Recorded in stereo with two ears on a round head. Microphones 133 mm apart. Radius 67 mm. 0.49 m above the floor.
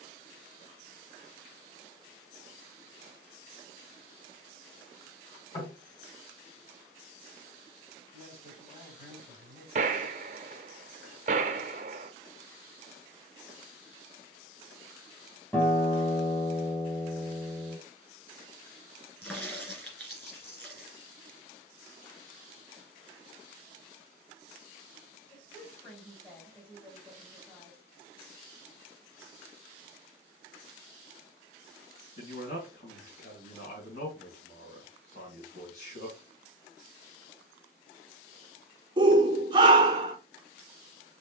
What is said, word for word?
Did you run up coming kind of, you know, Ivanova tomorrow? Sonya's voice shook.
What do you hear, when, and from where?
5.5 s knocking: 30° left (ahead or behind), 3 m
8.1 s a man speaking: 40° left (ahead or behind), 3.5 m
9.8 s a gunshot: 50° right (ahead or behind), 0.6 m
15.5 s a guitar: 15° left (ahead or behind), 3.5 m
19.2 s a crack: 10° left (ahead or behind), 2.5 m
25.3 s a woman speaking: 15° left (ahead or behind), 2 m
32.2 s a man speaking: 55° left (ahead or behind), 3 m
39.0 s a shout: 30° right (ahead or behind), 1.2 m